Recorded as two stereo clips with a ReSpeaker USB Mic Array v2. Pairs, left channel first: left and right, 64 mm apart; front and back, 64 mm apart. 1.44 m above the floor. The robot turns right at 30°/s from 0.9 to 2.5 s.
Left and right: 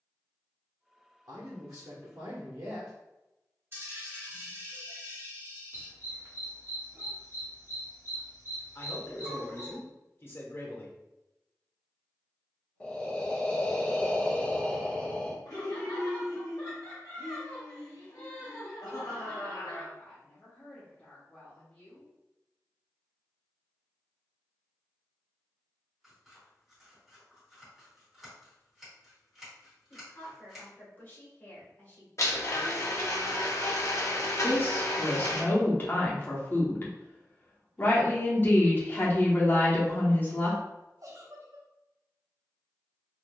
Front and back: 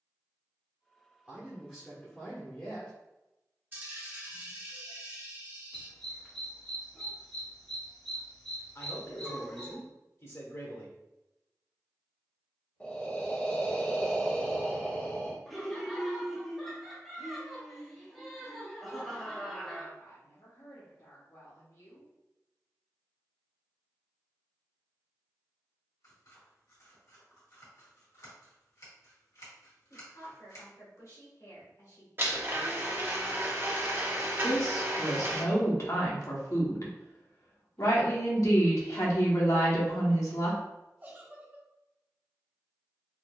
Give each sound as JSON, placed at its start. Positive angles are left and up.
{"t": 1.3, "sound": "a man speaking", "azimuth_deg": -100, "distance_m": 1.2}
{"t": 3.7, "sound": "a dropped coin", "azimuth_deg": -130, "distance_m": 1.9}
{"t": 5.7, "sound": "a dog barking", "azimuth_deg": -80, "distance_m": 1.4}
{"t": 8.8, "sound": "a man speaking", "azimuth_deg": 40, "distance_m": 1.2}
{"t": 12.8, "sound": "breathing", "azimuth_deg": 40, "distance_m": 0.6}
{"t": 15.5, "sound": "laughter", "azimuth_deg": 85, "distance_m": 1.0}
{"t": 20.0, "sound": "a woman speaking", "azimuth_deg": 25, "distance_m": 1.1}
{"t": 26.0, "sound": "scissors", "azimuth_deg": -5, "distance_m": 1.7}
{"t": 29.9, "sound": "a woman speaking", "azimuth_deg": 25, "distance_m": 1.4}
{"t": 32.2, "sound": "a blender", "azimuth_deg": 125, "distance_m": 0.6}
{"t": 34.4, "sound": "a woman speaking", "azimuth_deg": 35, "distance_m": 1.0}
{"t": 41.0, "sound": "a giggle", "azimuth_deg": -115, "distance_m": 0.7}